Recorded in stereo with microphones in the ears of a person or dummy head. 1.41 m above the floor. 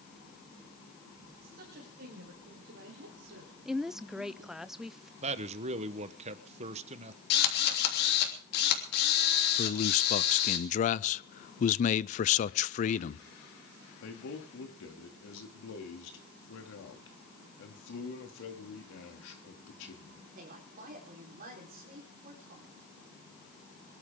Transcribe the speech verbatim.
In this great class, we... F that is really what kept Thurston up. Her loose buckskin dress was made for such freedom. They both looked at it as it blazed, went out, and flew in a feathery ash up the chimney. They might quietly in mud and sleep or talk.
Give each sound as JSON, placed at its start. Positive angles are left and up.
{"t": 1.4, "sound": "a woman speaking", "side_deg": -55, "distance_m": 5.5}
{"t": 3.6, "sound": "a woman speaking", "side_deg": -5, "distance_m": 0.5}
{"t": 5.2, "sound": "a man speaking", "side_deg": -35, "distance_m": 1.1}
{"t": 7.3, "sound": "a drill", "side_deg": 55, "distance_m": 3.0}
{"t": 9.6, "sound": "a man speaking", "side_deg": 40, "distance_m": 0.6}
{"t": 14.0, "sound": "a man speaking", "side_deg": 70, "distance_m": 2.5}
{"t": 20.4, "sound": "a woman speaking", "side_deg": -50, "distance_m": 4.5}